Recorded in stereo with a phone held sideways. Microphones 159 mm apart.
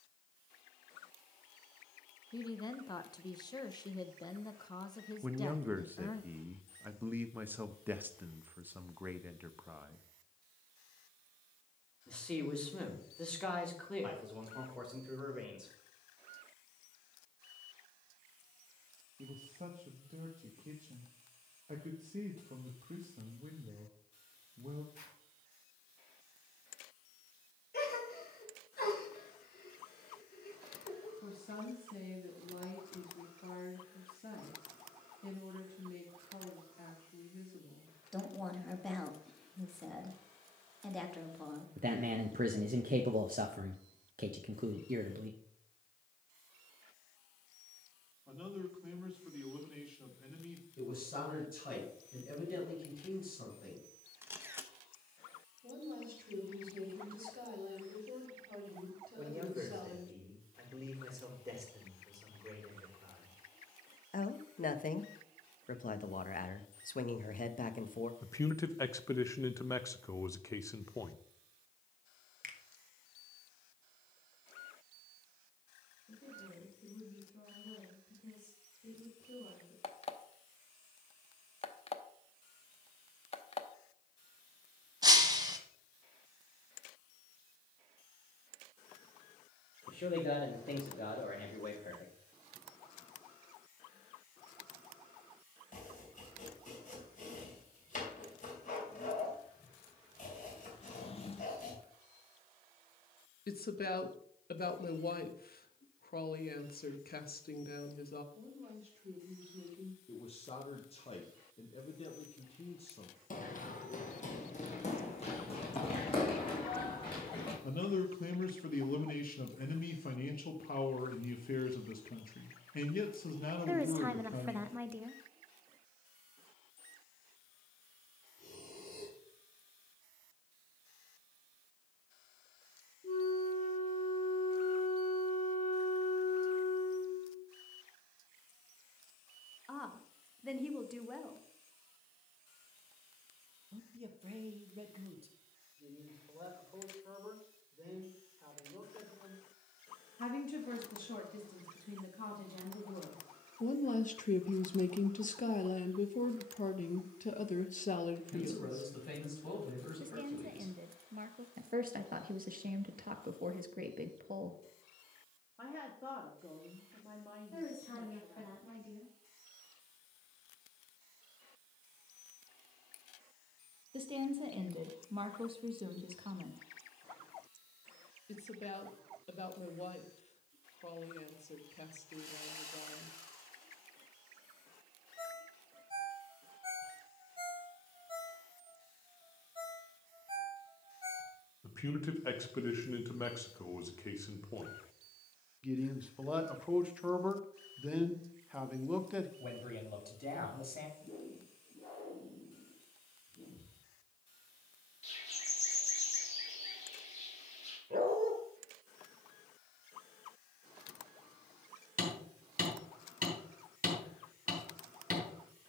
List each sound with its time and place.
2.3 s a woman speaking: 25° left (ahead or behind), 0.6 m
5.2 s a man speaking: 10° right (ahead or behind), 0.6 m
12.1 s a man speaking: 5° left (ahead or behind), 1.9 m
14.0 s a man speaking: 5° right (ahead or behind), 2.5 m
19.2 s a man speaking: 50° right (ahead or behind), 1.1 m
24.9 s a zipper: 50° left (ahead or behind), 6 m
27.7 s a gasp: 75° left (ahead or behind), 2.5 m
31.2 s a woman speaking: 80° left, 1.9 m
38.1 s a woman speaking: centre (ahead or behind), 1.7 m
41.8 s a man speaking: 65° right (ahead or behind), 0.6 m
48.3 s a man speaking: 5° right (ahead or behind), 2.0 m
50.8 s a man speaking: 65° left (ahead or behind), 5 m
54.2 s a camera shutter: 15° right (ahead or behind), 0.8 m
55.6 s a woman speaking: 65° right (ahead or behind), 3.5 m
59.2 s a man speaking: 20° right (ahead or behind), 3.5 m
64.1 s a man speaking: 60° left (ahead or behind), 0.7 m
68.2 s a man speaking: 20° left (ahead or behind), 0.6 m
72.4 s a finger snap: 60° right (ahead or behind), 0.9 m
76.1 s a woman speaking: 50° left (ahead or behind), 4.5 m
79.8 s an alarm clock: 40° left (ahead or behind), 0.7 m
85.0 s breaking glass: 25° right (ahead or behind), 0.9 m
89.9 s a man speaking: 85° left, 1.4 m
95.7 s chopping: 55° left (ahead or behind), 3 m
100.8 s a drawer: 40° left (ahead or behind), 0.6 m
103.5 s a woman speaking: 75° left (ahead or behind), 0.9 m
108.3 s a woman speaking: 45° right (ahead or behind), 3 m
110.1 s a man speaking: 40° left (ahead or behind), 1.1 m
113.3 s running footsteps: 60° left (ahead or behind), 1.7 m; by 117.5 s 30° left (ahead or behind), 4.5 m
117.6 s a man speaking: 70° left (ahead or behind), 1.0 m
123.7 s a woman speaking: 15° right (ahead or behind), 0.6 m
128.4 s breathing: 60° left (ahead or behind), 4 m
133.0 s a flute: 50° left (ahead or behind), 1.7 m
139.7 s a woman speaking: centre (ahead or behind), 1.1 m
143.7 s a man speaking: 40° right (ahead or behind), 1.4 m
145.8 s a man speaking: 20° right (ahead or behind), 3.5 m
150.2 s a woman speaking: 65° left (ahead or behind), 1.4 m
153.6 s a woman speaking: 55° left (ahead or behind), 0.9 m
158.3 s a man speaking: 60° left (ahead or behind), 5 m
160.0 s a woman speaking: 60° right (ahead or behind), 0.6 m
161.6 s a woman speaking: 65° right (ahead or behind), 1.1 m
165.6 s a woman speaking: 20° left (ahead or behind), 1.9 m
167.5 s a woman speaking: 40° left (ahead or behind), 6 m
173.9 s a woman speaking: 35° right (ahead or behind), 1.1 m
178.3 s a woman speaking: 45° left (ahead or behind), 1.0 m
182.1 s sawing: 20° right (ahead or behind), 2.5 m
185.2 s a ringtone: 35° right (ahead or behind), 2.5 m
191.6 s a man speaking: 20° left (ahead or behind), 1.3 m
195.6 s a man speaking: 5° right (ahead or behind), 0.9 m
199.4 s a man speaking: 75° left (ahead or behind), 2 m
201.0 s a whoosh: 35° left (ahead or behind), 3.5 m
205.0 s a bird: 45° left (ahead or behind), 1.8 m
207.9 s a dog barking: 65° right (ahead or behind), 1.4 m
212.0 s hammering: 60° right (ahead or behind), 3.5 m